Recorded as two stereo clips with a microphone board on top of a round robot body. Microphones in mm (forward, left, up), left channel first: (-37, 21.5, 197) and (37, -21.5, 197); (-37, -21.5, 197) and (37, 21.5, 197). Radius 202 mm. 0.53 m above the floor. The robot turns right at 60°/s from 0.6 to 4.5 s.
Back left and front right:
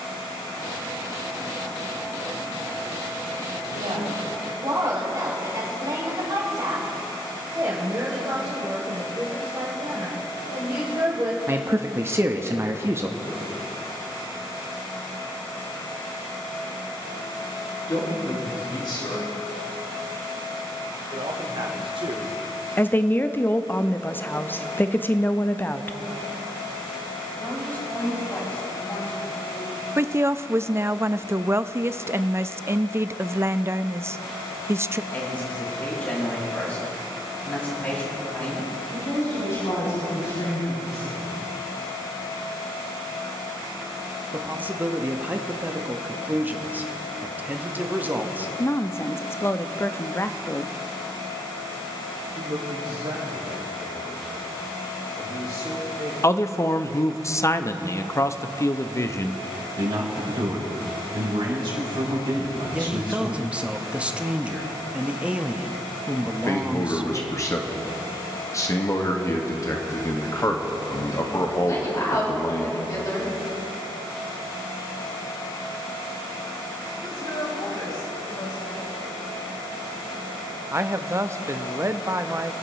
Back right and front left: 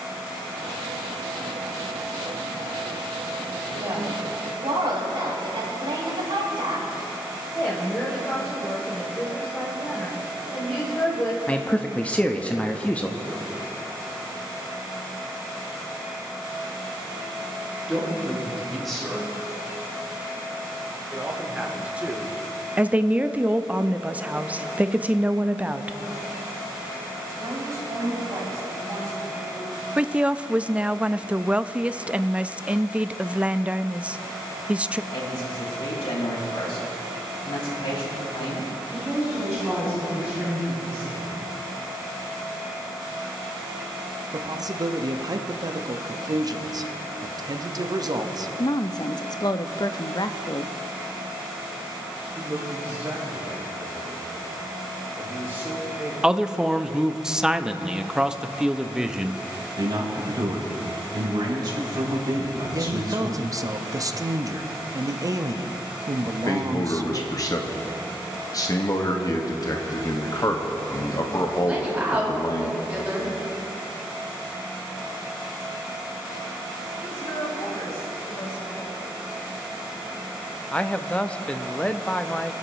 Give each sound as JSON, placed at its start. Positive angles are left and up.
{"t": 3.7, "sound": "a woman speaking", "azimuth_deg": -35, "distance_m": 5.0}
{"t": 7.5, "sound": "a woman speaking", "azimuth_deg": -85, "distance_m": 3.0}
{"t": 11.5, "sound": "a man speaking", "azimuth_deg": -80, "distance_m": 1.0}
{"t": 17.9, "sound": "a man speaking", "azimuth_deg": 120, "distance_m": 6.5}
{"t": 21.1, "sound": "a man speaking", "azimuth_deg": -45, "distance_m": 2.0}
{"t": 22.8, "sound": "a woman speaking", "azimuth_deg": 95, "distance_m": 0.8}
{"t": 27.2, "sound": "a woman speaking", "azimuth_deg": 80, "distance_m": 5.0}
{"t": 30.0, "sound": "a woman speaking", "azimuth_deg": -30, "distance_m": 0.6}
{"t": 35.1, "sound": "a man speaking", "azimuth_deg": -140, "distance_m": 4.5}
{"t": 38.9, "sound": "a woman speaking", "azimuth_deg": 115, "distance_m": 6.5}
{"t": 44.3, "sound": "a man speaking", "azimuth_deg": 35, "distance_m": 1.3}
{"t": 48.6, "sound": "a woman speaking", "azimuth_deg": -155, "distance_m": 0.8}
{"t": 52.4, "sound": "a man speaking", "azimuth_deg": -30, "distance_m": 4.0}
{"t": 56.2, "sound": "a man speaking", "azimuth_deg": 110, "distance_m": 0.8}
{"t": 59.8, "sound": "a man speaking", "azimuth_deg": -5, "distance_m": 3.5}
{"t": 62.7, "sound": "a man speaking", "azimuth_deg": 40, "distance_m": 1.1}
{"t": 66.2, "sound": "a man speaking", "azimuth_deg": -175, "distance_m": 1.5}
{"t": 71.7, "sound": "a woman speaking", "azimuth_deg": 105, "distance_m": 5.5}
{"t": 77.0, "sound": "a woman speaking", "azimuth_deg": -175, "distance_m": 4.0}
{"t": 80.7, "sound": "a man speaking", "azimuth_deg": -80, "distance_m": 0.8}